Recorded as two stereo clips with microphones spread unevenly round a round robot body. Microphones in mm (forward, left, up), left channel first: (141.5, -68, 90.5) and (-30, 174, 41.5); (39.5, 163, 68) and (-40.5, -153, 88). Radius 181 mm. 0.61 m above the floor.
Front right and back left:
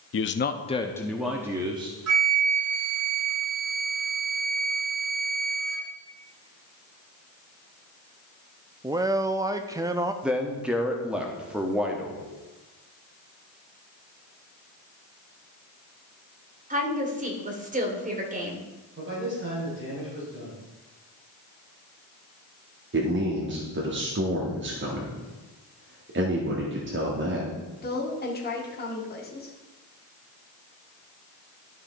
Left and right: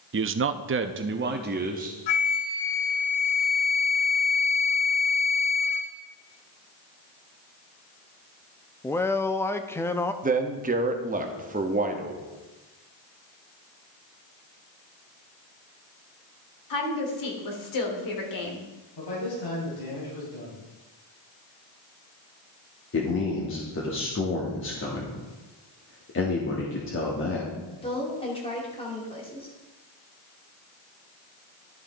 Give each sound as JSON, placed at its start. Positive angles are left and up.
{"t": 0.1, "sound": "a man speaking", "azimuth_deg": -75, "distance_m": 0.6}
{"t": 2.1, "sound": "a flute", "azimuth_deg": 90, "distance_m": 3.5}
{"t": 8.8, "sound": "a man speaking", "azimuth_deg": 135, "distance_m": 0.5}
{"t": 10.2, "sound": "a man speaking", "azimuth_deg": -160, "distance_m": 1.0}
{"t": 16.7, "sound": "a woman speaking", "azimuth_deg": 65, "distance_m": 2.0}
{"t": 19.0, "sound": "a man speaking", "azimuth_deg": 75, "distance_m": 4.0}
{"t": 22.9, "sound": "a man speaking", "azimuth_deg": 110, "distance_m": 1.5}
{"t": 27.8, "sound": "a woman speaking", "azimuth_deg": 5, "distance_m": 2.0}